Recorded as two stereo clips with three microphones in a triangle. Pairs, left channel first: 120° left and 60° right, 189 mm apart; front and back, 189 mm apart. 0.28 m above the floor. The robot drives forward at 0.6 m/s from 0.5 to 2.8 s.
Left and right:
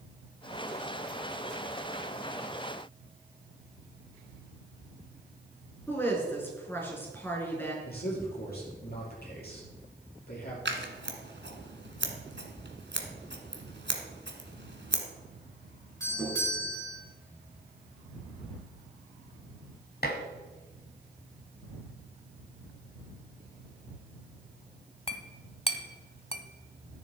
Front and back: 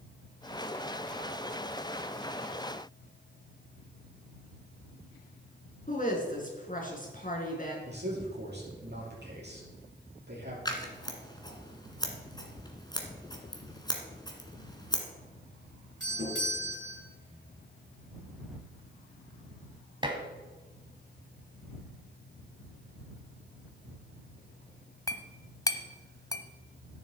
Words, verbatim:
Who is this precious party, then? This is, of course, not the case. They have...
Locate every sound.
5.9 s a woman speaking: 40° left, 3.5 m
7.8 s a man speaking: 155° left, 5.5 m
10.7 s scissors: 65° right, 1.6 m
16.0 s a doorbell: 170° right, 6 m
20.0 s dishes clattering: 120° left, 1.5 m
25.1 s a clink: 70° left, 0.9 m